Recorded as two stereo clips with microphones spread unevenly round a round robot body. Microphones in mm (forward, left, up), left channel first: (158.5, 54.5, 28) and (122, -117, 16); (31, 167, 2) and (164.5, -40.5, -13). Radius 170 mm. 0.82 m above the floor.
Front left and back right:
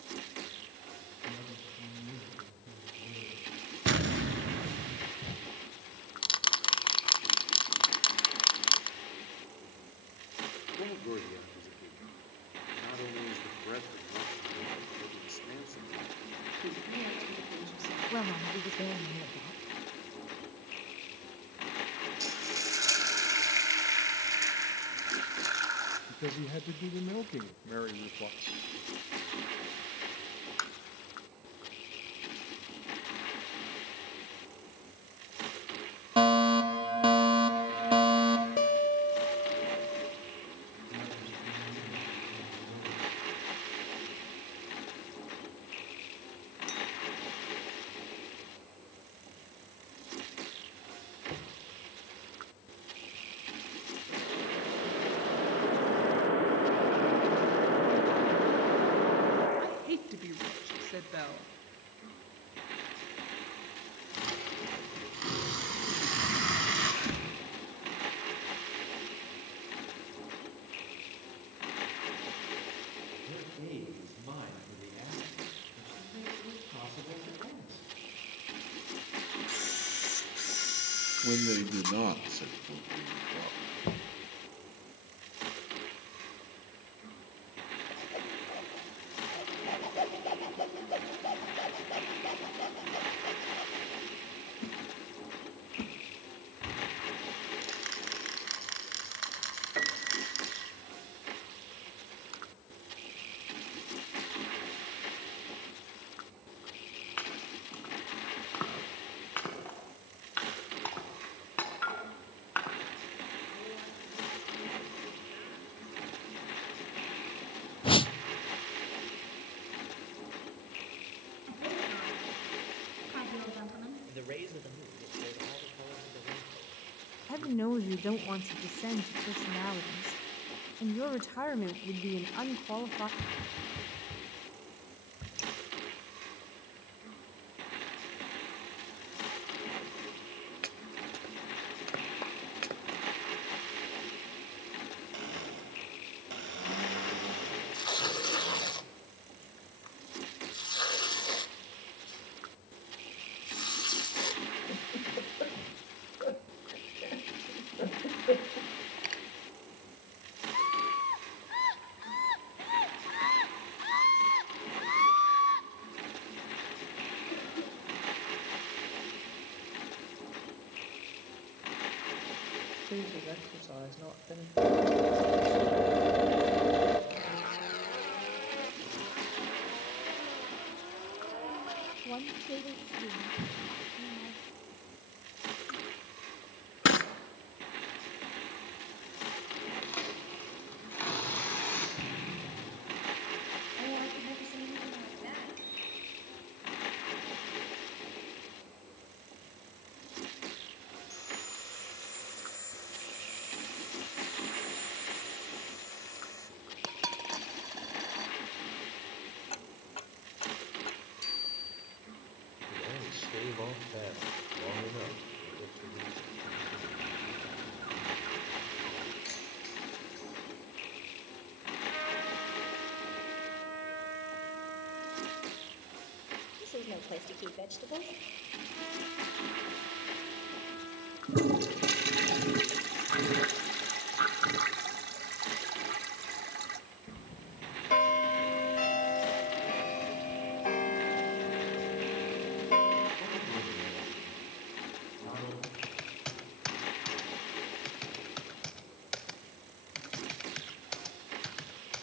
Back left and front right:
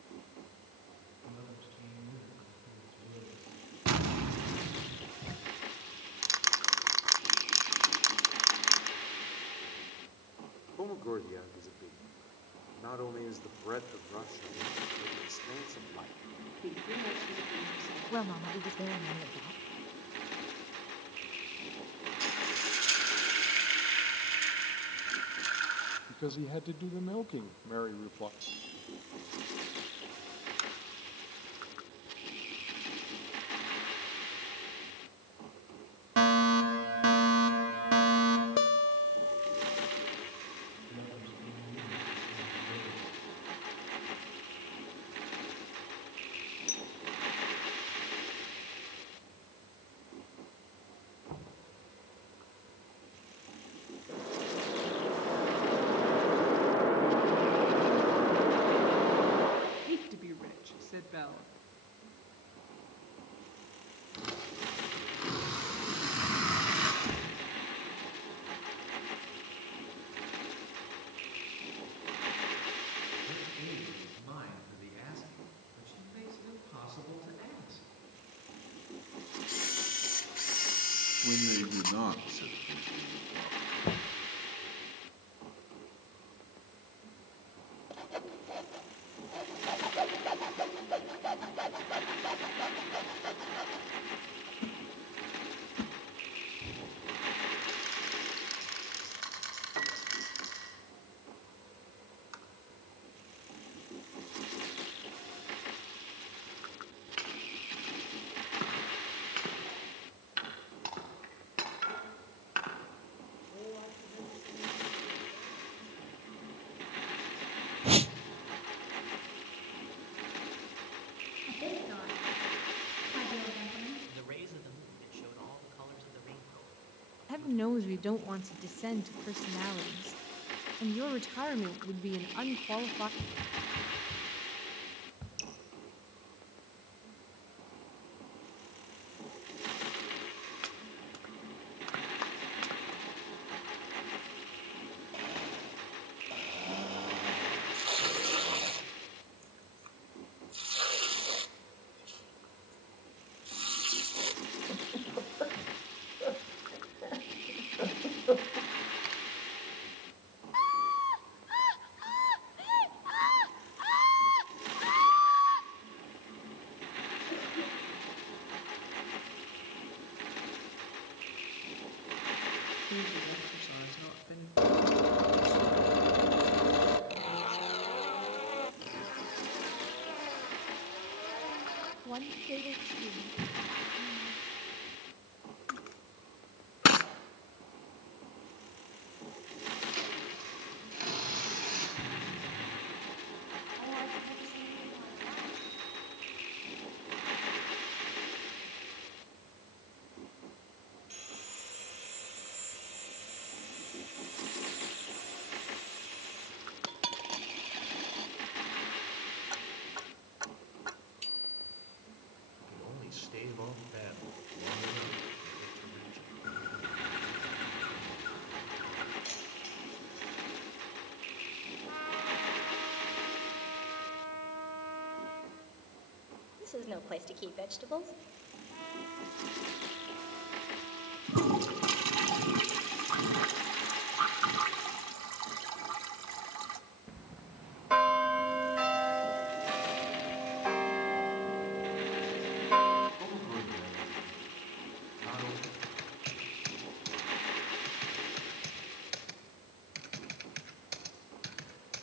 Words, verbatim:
Como gloriamos aqui. Not only is the breadth of luxury, but the expanse of life. Well, Mama, we were there in the about. Because he had to do the milking, Mary replied. When they do not, said Gertrude, well. In the rays of the moon, it showed all the colors of the rainbow. Heaven knows we don't want to descend to personalities, and your retirement would be an unqualified... Teresa's exercise not finished. One fatal swoon cost me my... Oh, I could never say anything like that. Only stave off battle long enough for it to reach him. This is no place to keep vegetables. Not only.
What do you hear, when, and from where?
1.2 s a man speaking: 45° right, 6.5 m; by 3.6 s 25° right, 7.5 m
3.9 s an explosion: 95° right, 0.5 m
5.2 s ticking: 15° left, 0.8 m
10.8 s a man speaking: 45° left, 2.5 m
16.6 s a woman speaking: 125° right, 3 m
18.1 s a woman speaking: 50° left, 0.8 m
22.2 s frying: 30° right, 2.5 m
26.1 s a man speaking: 50° left, 0.9 m
28.4 s a bell: 65° right, 7 m
30.6 s tapping: 10° left, 2 m
36.2 s a fire alarm: 45° right, 4 m
38.6 s a guitar: 105° left, 0.8 m
40.9 s a man speaking: 120° right, 5 m
46.7 s a clink: 70° left, 2 m
51.3 s knocking: 85° right, 2.5 m
54.1 s a whoosh: 140° right, 6 m
59.6 s a woman speaking: 115° right, 1.5 m
64.1 s tearing paper: 145° right, 3.5 m
67.0 s a door slam: 140° right, 1.5 m
73.3 s a man speaking: 50° right, 9.5 m
79.5 s a camera shutter: 65° left, 1.1 m
81.2 s a man speaking: 90° right, 1.6 m
83.8 s knocking: 65° left, 0.5 m
87.9 s sawing: 30° left, 2.5 m
94.6 s a whoosh: 90° left, 1.0 m
96.6 s ticking: 120° right, 5 m
99.8 s a piano: 85° right, 1.5 m
102.3 s tapping: 125° right, 0.9 m
107.2 s chopping: straight ahead, 6.5 m
113.5 s a woman speaking: 55° left, 4.5 m
117.8 s a whoosh: 10° left, 0.7 m
121.5 s a woman speaking: 145° right, 4.5 m
124.1 s a man speaking: 65° right, 3 m
127.3 s a woman speaking: 15° left, 0.9 m
133.2 s tapping: 145° right, 2.5 m
135.4 s dripping: 5° left, 4 m
140.6 s chopping: 70° right, 1.2 m
142.2 s a clap: 155° left, 0.9 m
145.1 s a blender: 130° right, 1.3 m
147.7 s tearing paper: 10° left, 1.5 m
154.7 s laughter: 40° left, 0.7 m
159.0 s cutlery clinking: 55° right, 0.9 m
160.5 s a scream: 95° left, 0.7 m
167.3 s a cough: 65° left, 1.3 m
172.9 s a woman speaking: straight behind, 1.1 m
174.6 s a drill: 165° left, 0.7 m
177.1 s a zipper: 65° left, 0.6 m
178.8 s a zipper: 175° right, 0.9 m
182.1 s a woman speaking: 15° left, 1.1 m
183.4 s breathing: 140° right, 7 m
185.7 s crushing: 95° left, 0.6 m
189.8 s tearing paper: straight ahead, 8.5 m
192.0 s an explosion: 145° right, 1.2 m
193.8 s a woman speaking: 65° right, 6.5 m
195.6 s a bicycle bell: 60° right, 6 m
201.1 s sawing: 5° left, 4 m
206.8 s a dropped coin: 65° right, 0.7 m
209.5 s ticking: 20° left, 0.7 m
211.2 s a bicycle bell: 5° left, 2 m
212.6 s a man speaking: 40° right, 3.5 m
216.4 s a bird: straight behind, 0.8 m
219.2 s keys jangling: 55° left, 4.5 m
221.9 s a trumpet: 105° right, 4 m
226.6 s a woman speaking: 30° left, 3 m
228.7 s a trumpet: 95° right, 4 m
231.3 s a toilet flushing: 80° right, 1.4 m
237.1 s a bell: 25° left, 0.7 m
243.2 s a man speaking: 30° left, 8.5 m
245.6 s typing on a keyboard: 10° right, 3 m